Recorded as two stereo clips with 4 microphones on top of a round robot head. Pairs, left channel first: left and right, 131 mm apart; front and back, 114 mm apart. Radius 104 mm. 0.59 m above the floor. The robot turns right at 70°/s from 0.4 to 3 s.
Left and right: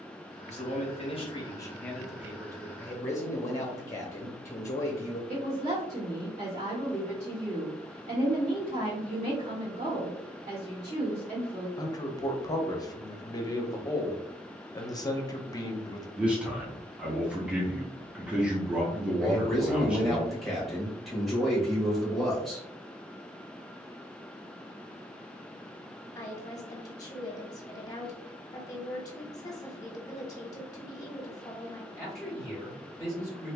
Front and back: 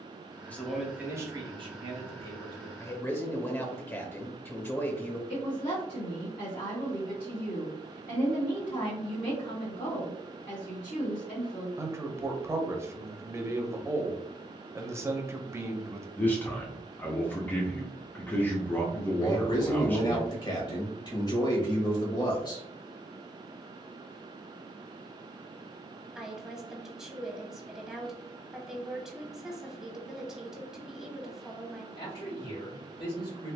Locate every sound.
0.5 s a man speaking: 70° left, 1.4 m; by 2.7 s 135° right, 1.4 m
2.8 s a man speaking: 30° left, 0.7 m; by 5.2 s 45° left, 0.7 m
5.3 s a woman speaking: 50° right, 1.8 m
11.8 s a man speaking: 130° left, 0.8 m
16.2 s a man speaking: 25° right, 0.8 m
19.2 s a man speaking: straight ahead, 1.5 m
26.1 s a woman speaking: 100° left, 0.9 m
32.0 s a man speaking: 25° right, 1.8 m